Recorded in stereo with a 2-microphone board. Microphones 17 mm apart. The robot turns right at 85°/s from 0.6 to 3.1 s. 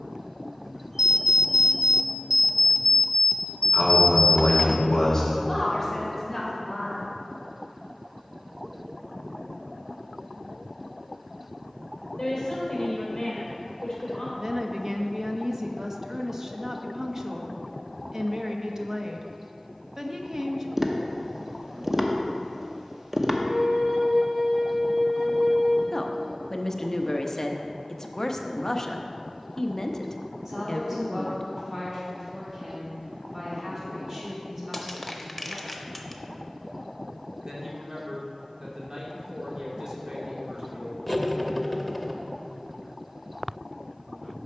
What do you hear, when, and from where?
1.0 s an alarm clock: 135° right, 0.7 m; by 4.7 s 45° left, 0.7 m
3.7 s a man speaking: 25° left (ahead or behind), 2.5 m
5.5 s a woman speaking: 5° left (ahead or behind), 3 m
12.2 s a woman speaking: 35° left (ahead or behind), 3.5 m
14.4 s a woman speaking: 25° right (ahead or behind), 0.9 m
20.8 s tapping: 20° right (ahead or behind), 0.8 m
23.3 s a flute: 90° right, 3 m
25.9 s a woman speaking: 30° left (ahead or behind), 0.7 m
30.4 s a woman speaking: 25° right (ahead or behind), 3 m
34.7 s crushing: centre (ahead or behind), 0.8 m
37.4 s a man speaking: 55° right (ahead or behind), 2 m
41.1 s cutlery clinking: 5° right (ahead or behind), 0.7 m